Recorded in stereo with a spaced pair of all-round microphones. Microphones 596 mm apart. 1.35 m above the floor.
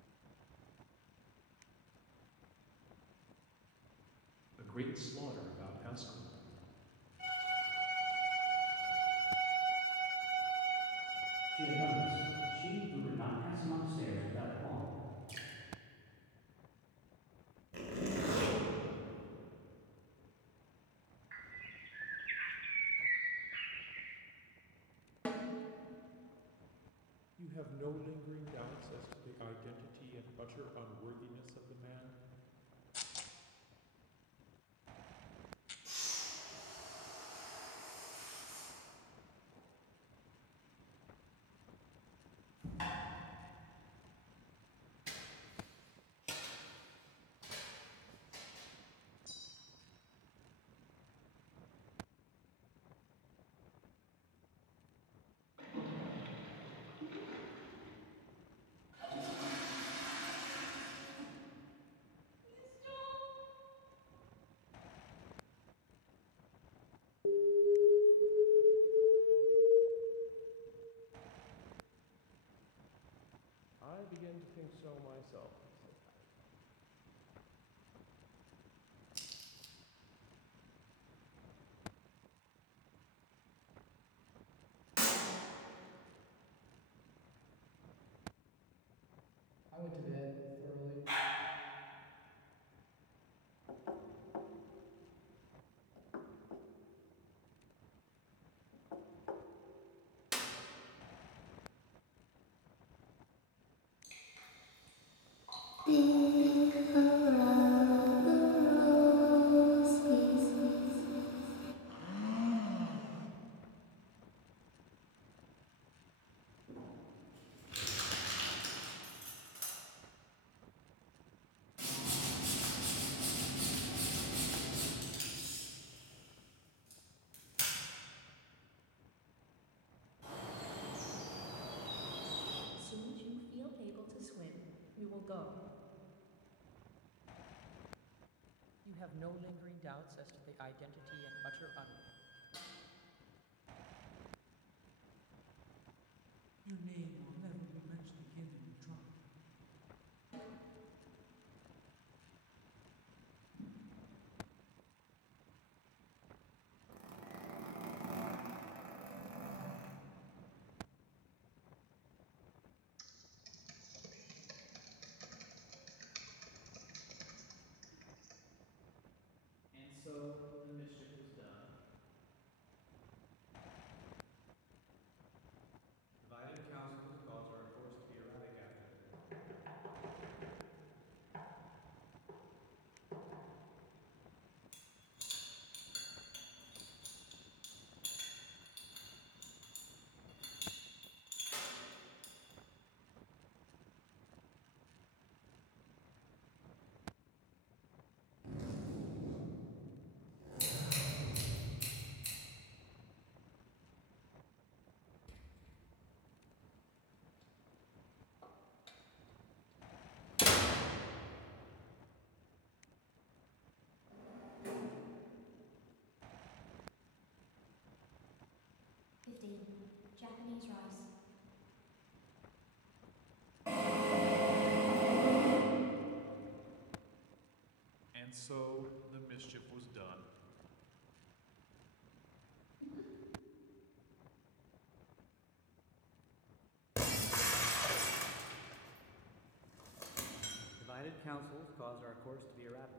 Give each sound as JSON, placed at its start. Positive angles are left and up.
{"t": 4.6, "sound": "a man speaking", "side_deg": 0, "distance_m": 1.9}
{"t": 7.2, "sound": "a violin", "side_deg": -15, "distance_m": 2.0}
{"t": 11.5, "sound": "a man speaking", "side_deg": 5, "distance_m": 3.0}
{"t": 15.3, "sound": "dripping", "side_deg": -70, "distance_m": 1.5}
{"t": 17.7, "sound": "a zipper", "side_deg": -60, "distance_m": 2.0}
{"t": 21.3, "sound": "a bird", "side_deg": -40, "distance_m": 0.7}
{"t": 25.2, "sound": "a snare drum", "side_deg": 0, "distance_m": 1.2}
{"t": 27.4, "sound": "a woman speaking", "side_deg": -15, "distance_m": 0.8}
{"t": 32.9, "sound": "tearing paper", "side_deg": 55, "distance_m": 0.6}
{"t": 35.9, "sound": "breathing", "side_deg": -10, "distance_m": 4.0}
{"t": 42.8, "sound": "tapping", "side_deg": 40, "distance_m": 3.5}
{"t": 45.1, "sound": "footsteps", "side_deg": -40, "distance_m": 1.6}
{"t": 49.3, "sound": "a bell", "side_deg": 20, "distance_m": 0.6}
{"t": 55.6, "sound": "a splash", "side_deg": -30, "distance_m": 1.4}
{"t": 58.9, "sound": "a toilet flushing", "side_deg": -50, "distance_m": 1.9}
{"t": 62.4, "sound": "crying", "side_deg": -35, "distance_m": 2.0}
{"t": 67.2, "sound": "an alarm", "side_deg": 50, "distance_m": 0.7}
{"t": 73.8, "sound": "a woman speaking", "side_deg": 80, "distance_m": 0.5}
{"t": 79.2, "sound": "a crack", "side_deg": -65, "distance_m": 1.0}
{"t": 85.0, "sound": "a clap", "side_deg": -25, "distance_m": 1.4}
{"t": 89.7, "sound": "a man speaking", "side_deg": -40, "distance_m": 2.0}
{"t": 91.1, "sound": "a dog barking", "side_deg": -35, "distance_m": 3.0}
{"t": 93.7, "sound": "knocking", "side_deg": 55, "distance_m": 0.5}
{"t": 100.3, "sound": "a clap", "side_deg": 0, "distance_m": 1.1}
{"t": 104.0, "sound": "dripping", "side_deg": 10, "distance_m": 2.5}
{"t": 105.9, "sound": "singing", "side_deg": 30, "distance_m": 0.6}
{"t": 111.8, "sound": "a blender", "side_deg": 25, "distance_m": 0.8}
{"t": 116.7, "sound": "crumpling", "side_deg": -25, "distance_m": 2.5}
{"t": 119.0, "sound": "cutlery clinking", "side_deg": -20, "distance_m": 1.8}
{"t": 121.8, "sound": "a whoosh", "side_deg": -55, "distance_m": 2.0}
{"t": 125.0, "sound": "tape being pulled", "side_deg": -15, "distance_m": 3.0}
{"t": 130.2, "sound": "a bird", "side_deg": -30, "distance_m": 3.5}
{"t": 132.7, "sound": "a woman speaking", "side_deg": -70, "distance_m": 1.2}
{"t": 138.8, "sound": "a woman speaking", "side_deg": -55, "distance_m": 0.5}
{"t": 141.0, "sound": "a flute", "side_deg": 60, "distance_m": 2.5}
{"t": 142.5, "sound": "a snare drum", "side_deg": 5, "distance_m": 3.0}
{"t": 146.7, "sound": "a man speaking", "side_deg": -50, "distance_m": 1.0}
{"t": 150.3, "sound": "a snare drum", "side_deg": 10, "distance_m": 2.0}
{"t": 153.5, "sound": "a thud", "side_deg": 45, "distance_m": 1.7}
{"t": 156.9, "sound": "a zipper", "side_deg": -65, "distance_m": 0.9}
{"t": 163.0, "sound": "typing on a keyboard", "side_deg": -70, "distance_m": 0.9}
{"t": 169.7, "sound": "a man speaking", "side_deg": 15, "distance_m": 1.3}
{"t": 176.2, "sound": "a man speaking", "side_deg": 60, "distance_m": 1.9}
{"t": 179.1, "sound": "knocking", "side_deg": -15, "distance_m": 1.0}
{"t": 184.7, "sound": "a rattle", "side_deg": 30, "distance_m": 1.5}
{"t": 191.5, "sound": "a clap", "side_deg": 5, "distance_m": 3.0}
{"t": 198.4, "sound": "a zipper", "side_deg": -40, "distance_m": 1.9}
{"t": 200.6, "sound": "scissors", "side_deg": 25, "distance_m": 2.5}
{"t": 205.3, "sound": "a door slam", "side_deg": 10, "distance_m": 0.9}
{"t": 210.5, "sound": "a clap", "side_deg": 60, "distance_m": 1.0}
{"t": 214.1, "sound": "a drawer", "side_deg": -20, "distance_m": 2.0}
{"t": 219.3, "sound": "a woman speaking", "side_deg": 40, "distance_m": 1.6}
{"t": 223.7, "sound": "a drill", "side_deg": -5, "distance_m": 3.0}
{"t": 228.1, "sound": "a man speaking", "side_deg": -50, "distance_m": 0.6}
{"t": 232.8, "sound": "laughter", "side_deg": 60, "distance_m": 1.2}
{"t": 237.0, "sound": "breaking glass", "side_deg": 5, "distance_m": 1.1}
{"t": 240.8, "sound": "a man speaking", "side_deg": 5, "distance_m": 0.7}